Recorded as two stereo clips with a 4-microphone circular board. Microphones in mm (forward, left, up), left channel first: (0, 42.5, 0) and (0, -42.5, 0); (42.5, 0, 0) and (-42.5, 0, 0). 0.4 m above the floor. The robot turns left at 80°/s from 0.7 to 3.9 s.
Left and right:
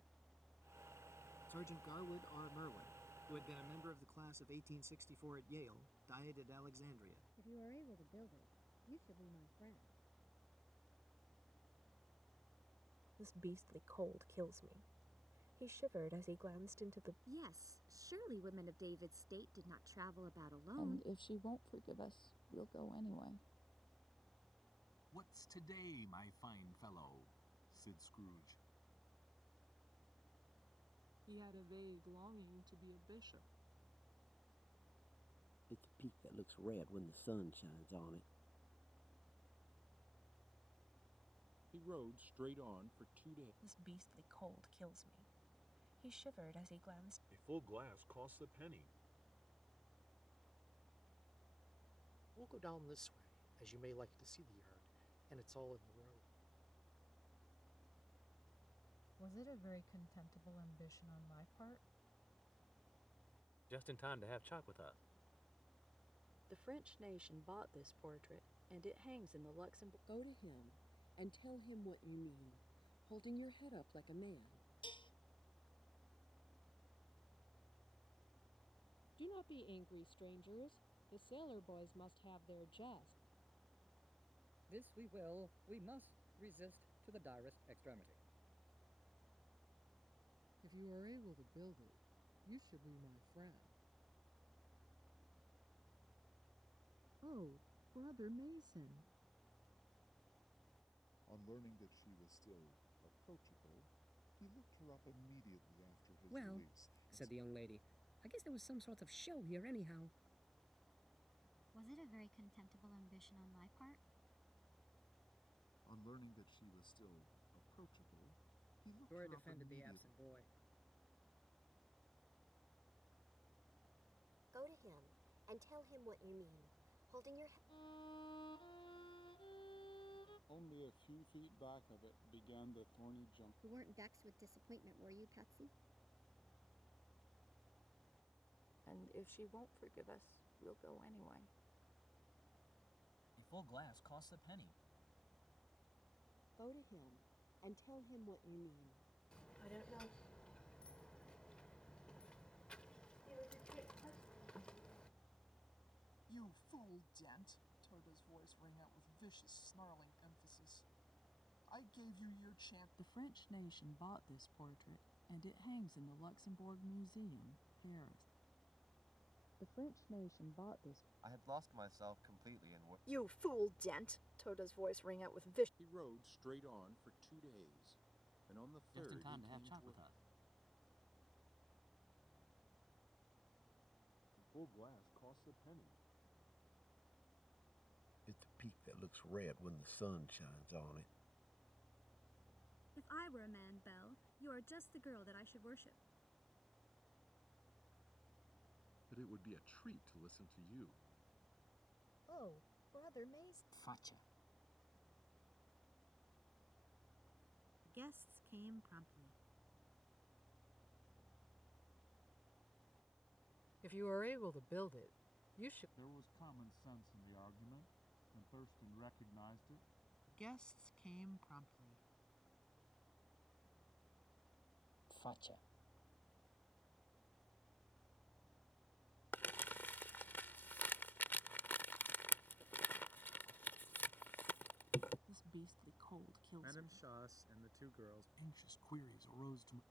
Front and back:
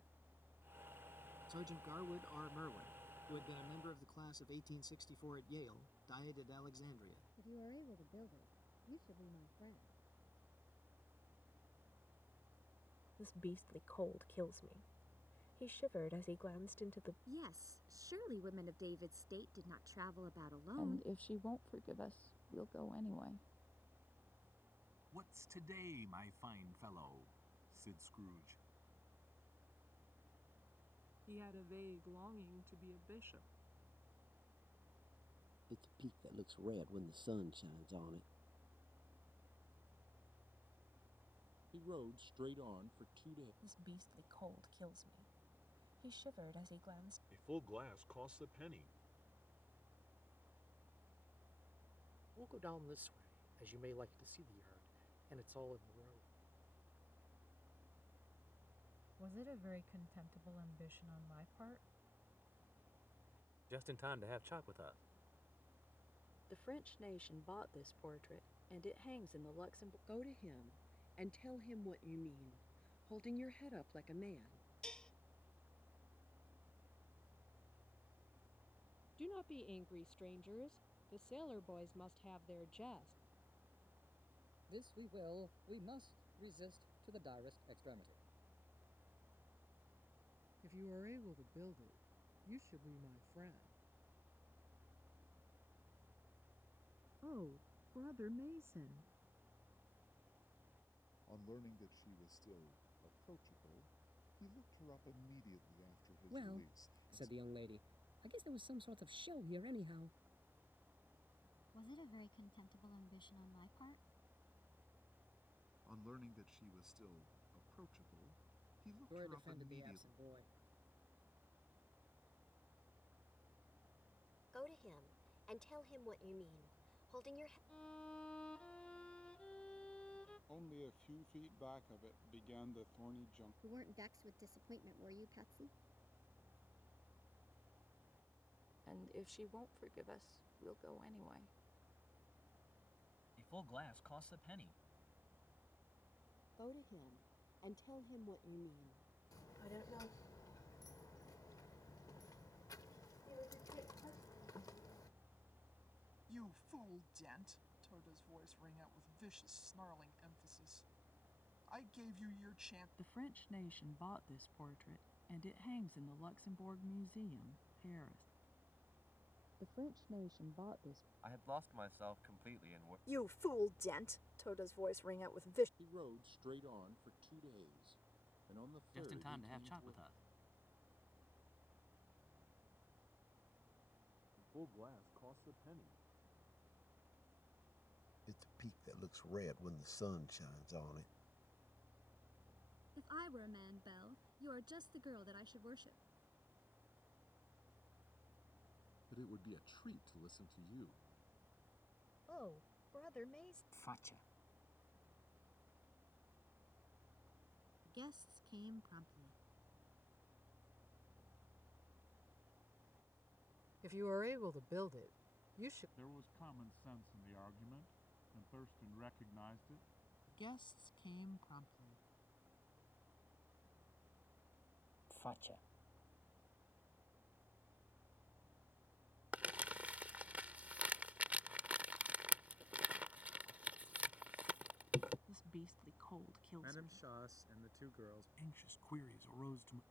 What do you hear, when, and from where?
1.5 s a man speaking: 160° left; by 7.2 s 35° right
7.4 s a woman speaking: 35° left
13.2 s a woman speaking: 55° right
17.3 s a woman speaking: 135° right
20.8 s a woman speaking: 75° left
25.1 s a man speaking: 125° left
31.3 s a woman speaking: 120° right
35.7 s a man speaking: 160° left
41.7 s a man speaking: 160° right
43.6 s a woman speaking: 170° right
47.3 s a man speaking: 125° right
52.4 s a man speaking: 165° left
59.2 s a woman speaking: 120° left
63.7 s a man speaking: 145° left
66.5 s a woman speaking: 40° right
70.1 s a woman speaking: 80° left
74.8 s dishes clattering: 80° left
79.2 s a woman speaking: 80° left
84.7 s a man speaking: 160° right
90.6 s a woman speaking: 125° right
97.2 s a woman speaking: 120° right
101.3 s a man speaking: 45° left
106.3 s a man speaking: straight behind
111.7 s a woman speaking: 5° left
115.9 s a man speaking: 95° left
119.1 s a man speaking: 160° left
124.5 s a woman speaking: 80° right
127.7 s a violin: 80° left
130.5 s a man speaking: 80° left
133.6 s a woman speaking: 135° right
138.9 s a woman speaking: 90° left
143.4 s a man speaking: 75° left
146.6 s a woman speaking: 40° left
149.3 s a child speaking: 15° left
156.3 s a woman speaking: 95° left
163.0 s a woman speaking: 70° left
169.6 s a woman speaking: 140° left
171.2 s a man speaking: 115° right
173.1 s a woman speaking: 25° left
175.8 s a man speaking: straight behind
178.9 s a man speaking: 90° right
184.4 s a man speaking: 120° left
188.3 s a man speaking: 30° left
193.0 s a woman speaking: 150° left
199.1 s a man speaking: 15° left
202.3 s a woman speaking: 75° left
203.7 s a man speaking: 55° left
207.8 s a woman speaking: 155° right
213.8 s a woman speaking: 150° left
216.0 s a man speaking: 70° left
220.3 s a woman speaking: 10° left
225.1 s a man speaking: 65° left
229.3 s crumpling: 130° left
235.3 s a woman speaking: 105° right
236.6 s a man speaking: 135° right
238.4 s a man speaking: 60° left